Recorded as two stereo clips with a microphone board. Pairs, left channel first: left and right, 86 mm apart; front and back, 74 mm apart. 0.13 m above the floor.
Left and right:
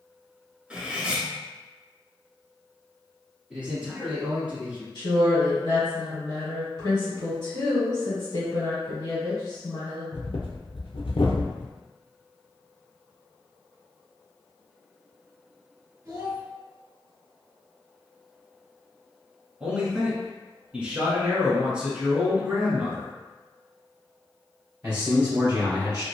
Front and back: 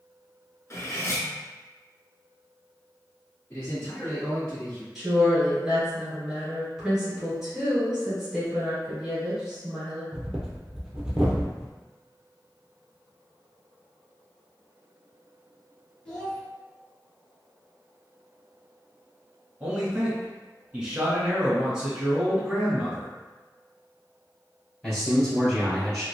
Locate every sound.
0.7 s cutlery clinking: 20° right, 0.8 m
3.5 s a man speaking: 25° right, 1.3 m
5.0 s a woman speaking: 95° left, 1.7 m
10.1 s breathing: 100° left, 0.6 m
16.1 s a child speaking: 70° right, 1.4 m
19.6 s a man speaking: 125° right, 1.2 m
24.8 s a man speaking: 70° right, 1.5 m